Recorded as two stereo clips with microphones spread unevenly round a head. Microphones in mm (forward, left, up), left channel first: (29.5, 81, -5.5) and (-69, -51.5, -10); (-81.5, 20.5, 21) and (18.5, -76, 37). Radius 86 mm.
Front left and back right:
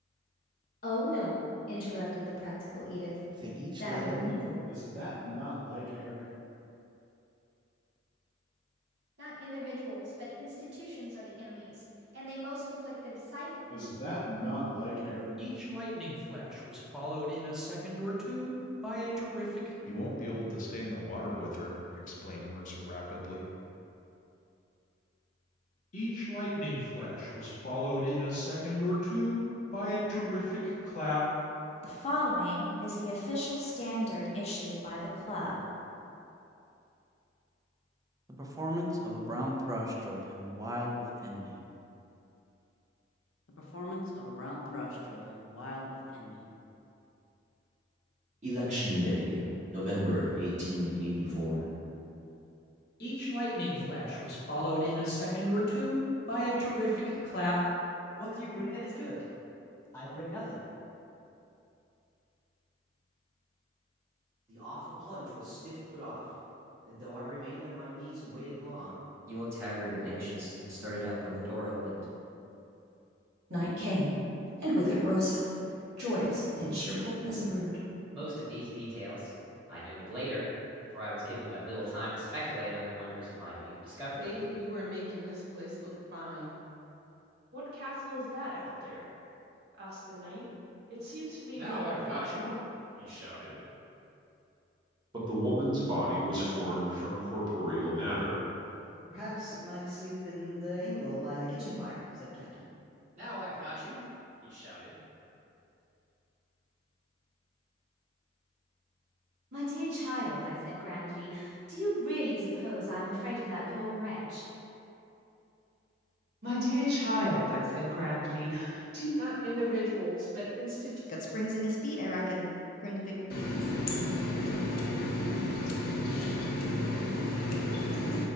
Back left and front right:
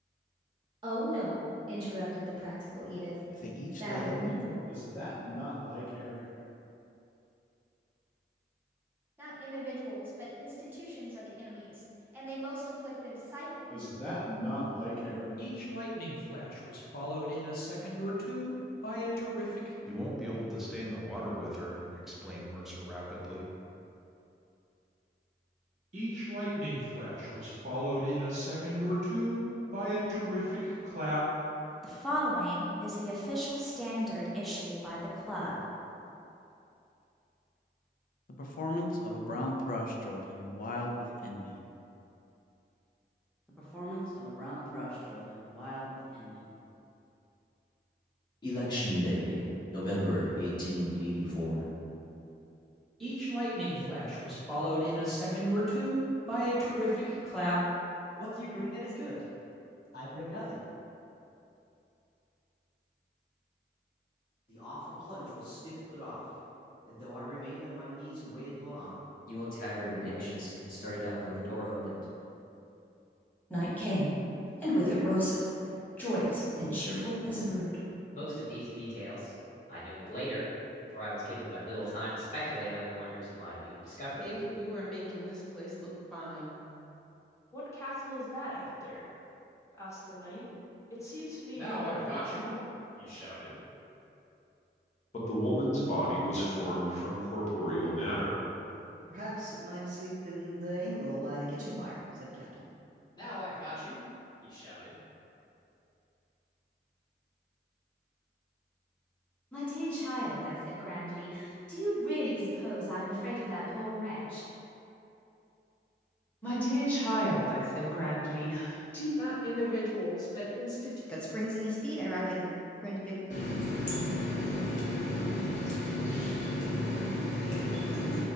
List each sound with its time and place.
0.8 s a woman speaking: 15° left, 0.8 m
3.3 s a man speaking: 170° left, 0.5 m
4.7 s a man speaking: 145° right, 1.8 m
9.2 s a woman speaking: 120° right, 1.2 m
13.7 s a man speaking: 75° left, 0.8 m
15.4 s a man speaking: 145° left, 0.7 m
19.9 s a man speaking: 50° left, 0.5 m
25.9 s a man speaking: straight ahead, 0.9 m
31.8 s a woman speaking: 55° left, 0.6 m
38.3 s a man speaking: 160° left, 0.5 m
43.5 s a man speaking: 55° left, 0.7 m
48.4 s a man speaking: 170° right, 1.6 m
53.0 s a man speaking: 50° left, 1.0 m
58.2 s a man speaking: 130° left, 1.1 m
64.5 s a man speaking: straight behind, 1.6 m
69.3 s a man speaking: 160° left, 1.4 m
73.5 s a woman speaking: 145° right, 1.9 m
78.1 s a man speaking: 170° left, 1.6 m
84.2 s a woman speaking: 140° right, 1.3 m
87.5 s a woman speaking: 155° right, 1.3 m
91.6 s a man speaking: 145° right, 1.4 m
95.1 s a man speaking: 170° left, 1.1 m
99.1 s a man speaking: 40° right, 0.6 m
103.2 s a man speaking: 170° right, 1.5 m
109.5 s a woman speaking: 145° right, 1.9 m
116.4 s a woman speaking: 150° right, 1.4 m
119.2 s a woman speaking: 165° right, 1.7 m
121.1 s a woman speaking: 65° left, 0.6 m
123.3 s a running tap: 85° left, 0.5 m